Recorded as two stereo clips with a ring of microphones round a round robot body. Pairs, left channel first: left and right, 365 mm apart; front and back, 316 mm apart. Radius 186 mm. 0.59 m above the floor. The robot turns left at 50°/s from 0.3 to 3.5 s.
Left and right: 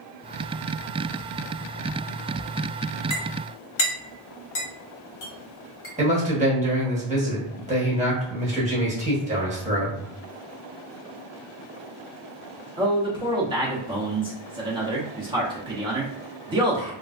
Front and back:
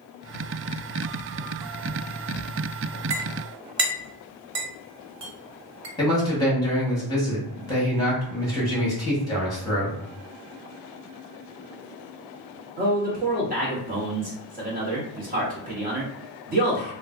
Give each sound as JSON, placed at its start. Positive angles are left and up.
{"t": 3.1, "sound": "a clink", "azimuth_deg": 165, "distance_m": 1.1}
{"t": 6.0, "sound": "a man speaking", "azimuth_deg": -60, "distance_m": 1.3}
{"t": 12.8, "sound": "a man speaking", "azimuth_deg": -155, "distance_m": 1.0}